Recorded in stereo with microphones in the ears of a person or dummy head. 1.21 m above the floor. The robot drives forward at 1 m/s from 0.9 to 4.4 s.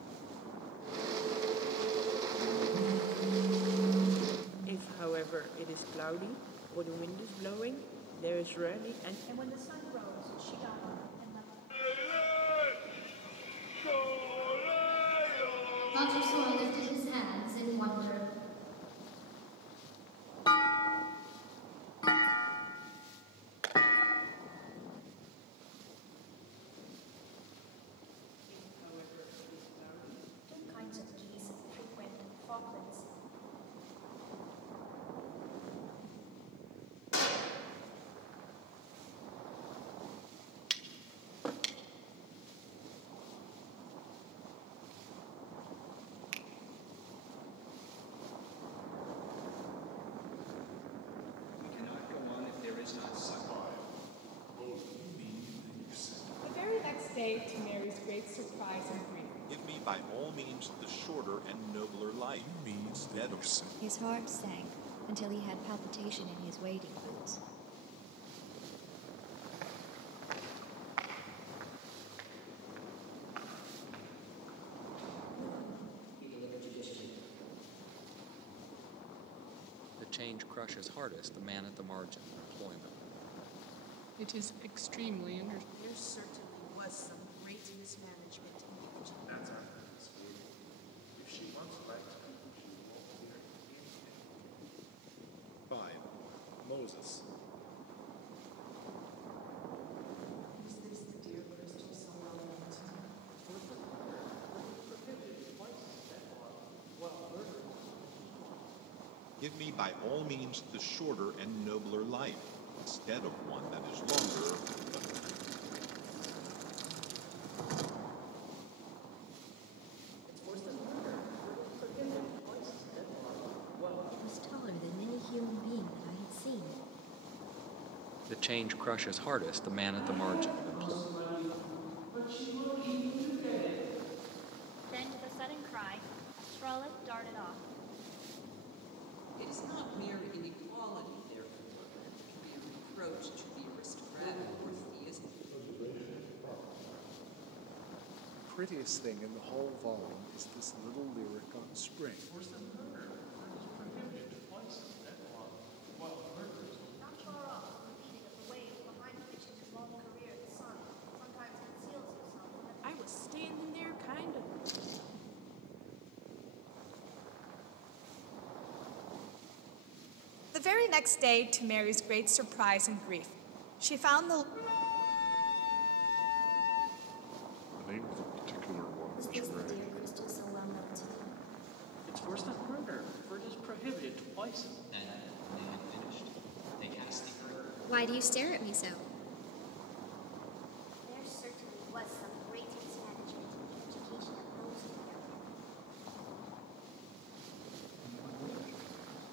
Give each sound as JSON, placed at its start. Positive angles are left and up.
{"t": 2.7, "sound": "a phone buzzing", "side_deg": -40, "distance_m": 9.5}
{"t": 4.7, "sound": "a woman speaking", "side_deg": 10, "distance_m": 0.9}
{"t": 9.3, "sound": "a woman speaking", "side_deg": -50, "distance_m": 2.5}
{"t": 11.7, "sound": "singing", "side_deg": 45, "distance_m": 0.5}
{"t": 15.9, "sound": "a woman speaking", "side_deg": 75, "distance_m": 7.0}
{"t": 20.5, "sound": "a clunk", "side_deg": 30, "distance_m": 0.7}
{"t": 23.6, "sound": "tapping", "side_deg": -10, "distance_m": 2.5}
{"t": 28.5, "sound": "a woman speaking", "side_deg": 55, "distance_m": 3.0}
{"t": 30.5, "sound": "a woman speaking", "side_deg": 15, "distance_m": 5.0}
{"t": 37.1, "sound": "a gunshot", "side_deg": 85, "distance_m": 2.0}
{"t": 40.7, "sound": "tapping", "side_deg": 0, "distance_m": 1.0}
{"t": 46.3, "sound": "a finger snap", "side_deg": -30, "distance_m": 0.5}
{"t": 51.6, "sound": "a man speaking", "side_deg": 70, "distance_m": 2.0}
{"t": 53.5, "sound": "a man speaking", "side_deg": 15, "distance_m": 7.0}
{"t": 54.9, "sound": "a man speaking", "side_deg": -30, "distance_m": 7.5}
{"t": 56.4, "sound": "a woman speaking", "side_deg": 45, "distance_m": 1.0}
{"t": 59.5, "sound": "a man speaking", "side_deg": -25, "distance_m": 0.9}
{"t": 62.4, "sound": "a man speaking", "side_deg": -60, "distance_m": 1.0}
{"t": 63.8, "sound": "a woman speaking", "side_deg": -30, "distance_m": 1.4}
{"t": 69.5, "sound": "footsteps", "side_deg": -40, "distance_m": 2.5}
{"t": 75.3, "sound": "a man speaking", "side_deg": 75, "distance_m": 4.5}
{"t": 80.0, "sound": "a man speaking", "side_deg": -30, "distance_m": 0.5}
{"t": 84.2, "sound": "a woman speaking", "side_deg": -60, "distance_m": 0.9}
{"t": 85.7, "sound": "a woman speaking", "side_deg": 65, "distance_m": 2.0}
{"t": 89.3, "sound": "a man speaking", "side_deg": 85, "distance_m": 2.5}
{"t": 95.7, "sound": "a man speaking", "side_deg": 60, "distance_m": 0.8}
{"t": 100.6, "sound": "a woman speaking", "side_deg": 5, "distance_m": 10.0}
{"t": 103.3, "sound": "a woman speaking", "side_deg": 15, "distance_m": 4.0}
{"t": 109.4, "sound": "a man speaking", "side_deg": -70, "distance_m": 0.8}
{"t": 114.1, "sound": "crumpling", "side_deg": -75, "distance_m": 1.3}
{"t": 120.3, "sound": "a woman speaking", "side_deg": -60, "distance_m": 3.5}
{"t": 124.1, "sound": "a woman speaking", "side_deg": 60, "distance_m": 1.1}
{"t": 128.3, "sound": "a man speaking", "side_deg": -10, "distance_m": 0.6}
{"t": 129.9, "sound": "a woman speaking", "side_deg": 40, "distance_m": 9.0}
{"t": 134.8, "sound": "a woman speaking", "side_deg": 0, "distance_m": 2.0}
{"t": 139.4, "sound": "a woman speaking", "side_deg": 80, "distance_m": 3.5}
{"t": 144.2, "sound": "a man speaking", "side_deg": 70, "distance_m": 4.0}
{"t": 148.4, "sound": "a man speaking", "side_deg": -45, "distance_m": 1.0}
{"t": 152.1, "sound": "a woman speaking", "side_deg": 15, "distance_m": 8.0}
{"t": 157.0, "sound": "a woman speaking", "side_deg": 0, "distance_m": 7.0}
{"t": 162.8, "sound": "a woman speaking", "side_deg": -90, "distance_m": 1.6}
{"t": 164.7, "sound": "crumpling", "side_deg": 10, "distance_m": 1.9}
{"t": 170.5, "sound": "a woman speaking", "side_deg": -60, "distance_m": 0.7}
{"t": 174.5, "sound": "a flute", "side_deg": 65, "distance_m": 1.1}
{"t": 177.8, "sound": "a man speaking", "side_deg": 0, "distance_m": 0.8}
{"t": 179.2, "sound": "a woman speaking", "side_deg": 80, "distance_m": 3.5}
{"t": 182.1, "sound": "a woman speaking", "side_deg": 15, "distance_m": 2.5}
{"t": 184.9, "sound": "a man speaking", "side_deg": 35, "distance_m": 7.0}
{"t": 187.9, "sound": "a woman speaking", "side_deg": 45, "distance_m": 0.7}
{"t": 191.1, "sound": "a woman speaking", "side_deg": 20, "distance_m": 2.5}
{"t": 198.0, "sound": "a man speaking", "side_deg": 20, "distance_m": 4.5}